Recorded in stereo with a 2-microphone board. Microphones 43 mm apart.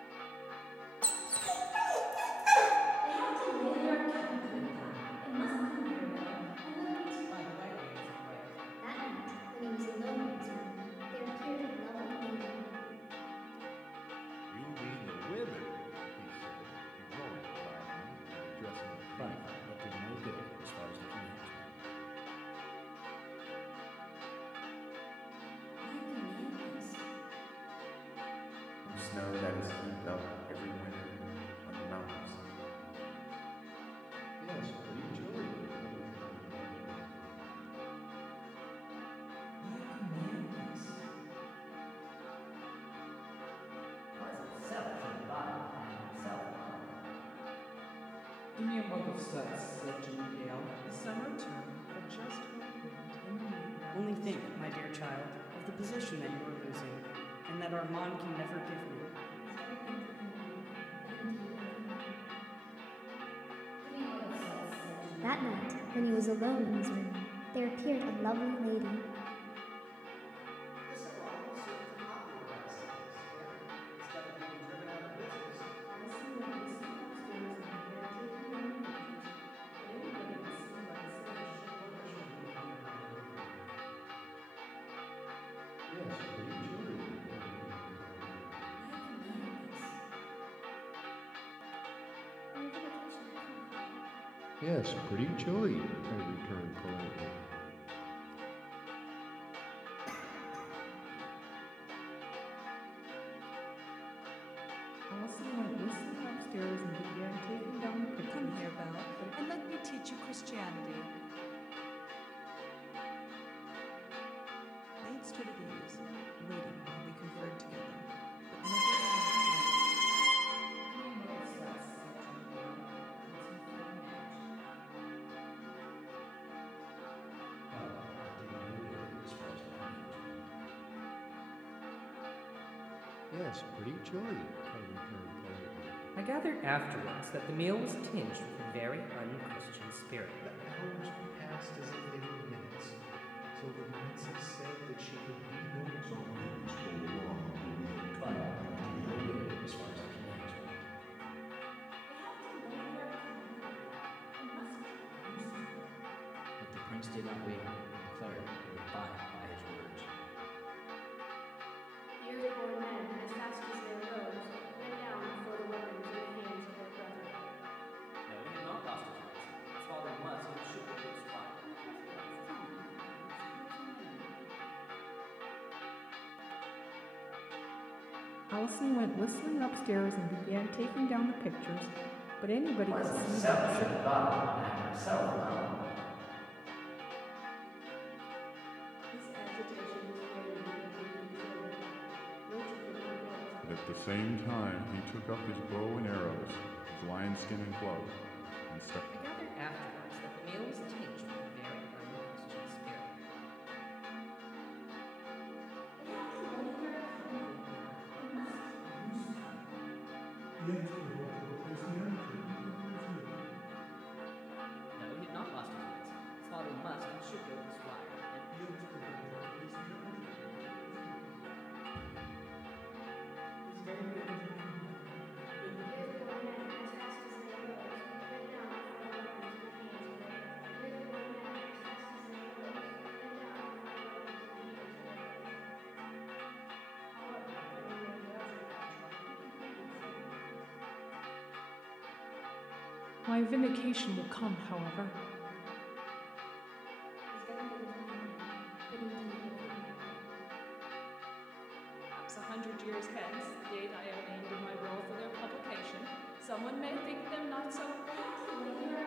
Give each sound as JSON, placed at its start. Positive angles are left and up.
{"t": 1.0, "sound": "a dog barking", "side_deg": 40, "distance_m": 1.1}
{"t": 3.0, "sound": "a woman speaking", "side_deg": -25, "distance_m": 4.5}
{"t": 5.6, "sound": "a woman speaking", "side_deg": -45, "distance_m": 4.0}
{"t": 7.3, "sound": "a woman speaking", "side_deg": -30, "distance_m": 4.0}
{"t": 8.8, "sound": "a woman speaking", "side_deg": 0, "distance_m": 4.0}
{"t": 14.5, "sound": "a man speaking", "side_deg": 40, "distance_m": 0.8}
{"t": 19.2, "sound": "a man speaking", "side_deg": -50, "distance_m": 0.8}
{"t": 25.8, "sound": "a woman speaking", "side_deg": 25, "distance_m": 1.5}
{"t": 28.9, "sound": "a man speaking", "side_deg": 55, "distance_m": 1.3}
{"t": 34.4, "sound": "a man speaking", "side_deg": 25, "distance_m": 2.0}
{"t": 39.6, "sound": "a woman speaking", "side_deg": -25, "distance_m": 3.5}
{"t": 44.2, "sound": "a man speaking", "side_deg": -65, "distance_m": 4.0}
{"t": 48.6, "sound": "a woman speaking", "side_deg": 35, "distance_m": 1.8}
{"t": 50.9, "sound": "a woman speaking", "side_deg": 20, "distance_m": 1.0}
{"t": 53.9, "sound": "a man speaking", "side_deg": -5, "distance_m": 0.8}
{"t": 59.4, "sound": "a woman speaking", "side_deg": -70, "distance_m": 5.0}
{"t": 63.8, "sound": "a woman speaking", "side_deg": -40, "distance_m": 4.0}
{"t": 65.2, "sound": "a woman speaking", "side_deg": -75, "distance_m": 0.7}
{"t": 70.9, "sound": "a man speaking", "side_deg": -35, "distance_m": 3.5}
{"t": 75.9, "sound": "a woman speaking", "side_deg": -65, "distance_m": 4.0}
{"t": 81.8, "sound": "a man speaking", "side_deg": -35, "distance_m": 4.5}
{"t": 85.9, "sound": "a man speaking", "side_deg": -55, "distance_m": 2.5}
{"t": 88.8, "sound": "a woman speaking", "side_deg": -60, "distance_m": 3.5}
{"t": 92.5, "sound": "a woman speaking", "side_deg": 65, "distance_m": 1.3}
{"t": 94.6, "sound": "a man speaking", "side_deg": 25, "distance_m": 0.7}
{"t": 100.1, "sound": "a cough", "side_deg": 0, "distance_m": 1.8}
{"t": 105.1, "sound": "a woman speaking", "side_deg": 45, "distance_m": 0.9}
{"t": 108.3, "sound": "a woman speaking", "side_deg": 0, "distance_m": 0.6}
{"t": 115.0, "sound": "a woman speaking", "side_deg": 20, "distance_m": 0.5}
{"t": 118.6, "sound": "a violin", "side_deg": -75, "distance_m": 3.5}
{"t": 120.9, "sound": "a woman speaking", "side_deg": -75, "distance_m": 4.5}
{"t": 127.7, "sound": "a man speaking", "side_deg": 0, "distance_m": 5.0}
{"t": 133.3, "sound": "a man speaking", "side_deg": -10, "distance_m": 0.6}
{"t": 136.2, "sound": "a man speaking", "side_deg": -50, "distance_m": 0.6}
{"t": 140.4, "sound": "a man speaking", "side_deg": -25, "distance_m": 1.3}
{"t": 146.0, "sound": "a man speaking", "side_deg": 30, "distance_m": 1.4}
{"t": 148.2, "sound": "a man speaking", "side_deg": -15, "distance_m": 3.5}
{"t": 152.1, "sound": "a woman speaking", "side_deg": -40, "distance_m": 2.5}
{"t": 156.6, "sound": "a man speaking", "side_deg": 15, "distance_m": 1.2}
{"t": 162.2, "sound": "a woman speaking", "side_deg": 55, "distance_m": 1.8}
{"t": 168.3, "sound": "a man speaking", "side_deg": -45, "distance_m": 1.6}
{"t": 171.6, "sound": "a woman speaking", "side_deg": -40, "distance_m": 2.5}
{"t": 178.5, "sound": "a woman speaking", "side_deg": 45, "distance_m": 0.6}
{"t": 182.9, "sound": "a man speaking", "side_deg": -15, "distance_m": 5.0}
{"t": 189.1, "sound": "a woman speaking", "side_deg": 25, "distance_m": 1.9}
{"t": 193.6, "sound": "a man speaking", "side_deg": 50, "distance_m": 0.6}
{"t": 199.1, "sound": "a man speaking", "side_deg": 20, "distance_m": 1.1}
{"t": 206.0, "sound": "a woman speaking", "side_deg": -15, "distance_m": 2.5}
{"t": 210.6, "sound": "a man speaking", "side_deg": -65, "distance_m": 4.0}
{"t": 215.0, "sound": "a man speaking", "side_deg": 20, "distance_m": 0.7}
{"t": 218.5, "sound": "a man speaking", "side_deg": 5, "distance_m": 5.0}
{"t": 221.9, "sound": "a cupboard door", "side_deg": -70, "distance_m": 4.0}
{"t": 223.7, "sound": "a woman speaking", "side_deg": -45, "distance_m": 3.0}
{"t": 225.8, "sound": "a woman speaking", "side_deg": -80, "distance_m": 3.5}
{"t": 230.7, "sound": "a woman speaking", "side_deg": -25, "distance_m": 2.0}
{"t": 237.1, "sound": "a woman speaking", "side_deg": -45, "distance_m": 2.5}
{"t": 243.3, "sound": "a woman speaking", "side_deg": 20, "distance_m": 0.6}
{"t": 247.3, "sound": "a woman speaking", "side_deg": 35, "distance_m": 3.0}
{"t": 252.2, "sound": "a woman speaking", "side_deg": 10, "distance_m": 1.1}
{"t": 258.0, "sound": "a woman speaking", "side_deg": -20, "distance_m": 4.0}